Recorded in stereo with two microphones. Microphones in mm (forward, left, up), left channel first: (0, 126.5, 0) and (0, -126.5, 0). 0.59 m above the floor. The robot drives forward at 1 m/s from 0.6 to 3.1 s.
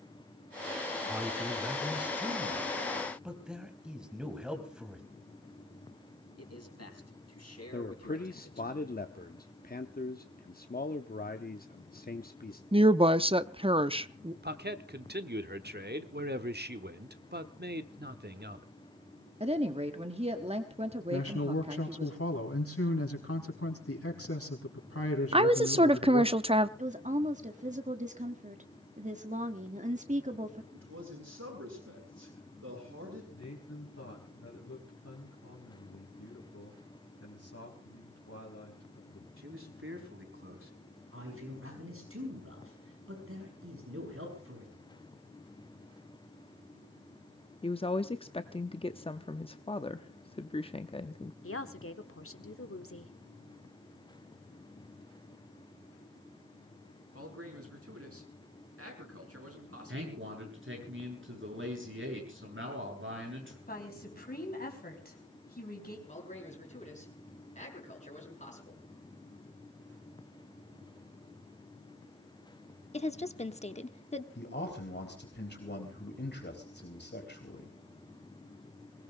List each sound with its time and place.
1.1 s a man speaking: 10° right (ahead or behind), 1.4 m; by 5.1 s 5° right (ahead or behind), 3.5 m
6.4 s a man speaking: 80° left, 5 m
7.7 s a man speaking: 35° left (ahead or behind), 0.8 m
12.7 s a woman speaking: 20° right (ahead or behind), 0.6 m
14.4 s a man speaking: 40° right (ahead or behind), 1.1 m
19.4 s a woman speaking: 25° right (ahead or behind), 1.3 m
21.1 s a man speaking: 65° left (ahead or behind), 4.5 m
25.3 s a woman speaking: 25° right (ahead or behind), 0.6 m
26.8 s a woman speaking: 30° right (ahead or behind), 1.2 m
30.7 s a man speaking: 75° right (ahead or behind), 7.5 m
33.3 s a man speaking: 75° left (ahead or behind), 4 m
39.4 s a man speaking: 55° right (ahead or behind), 4.5 m
41.1 s a man speaking: 60° right (ahead or behind), 6 m
47.6 s a woman speaking: 20° left (ahead or behind), 0.7 m
51.4 s a woman speaking: 60° left (ahead or behind), 1.5 m
57.1 s a man speaking: 65° right (ahead or behind), 5.5 m
59.9 s a man speaking: 50° right (ahead or behind), 7.5 m
63.7 s a woman speaking: 35° left (ahead or behind), 5 m
66.1 s a man speaking: 25° left (ahead or behind), 7.5 m
72.9 s a woman speaking: 25° left (ahead or behind), 1.1 m
74.3 s a man speaking: 40° left (ahead or behind), 4 m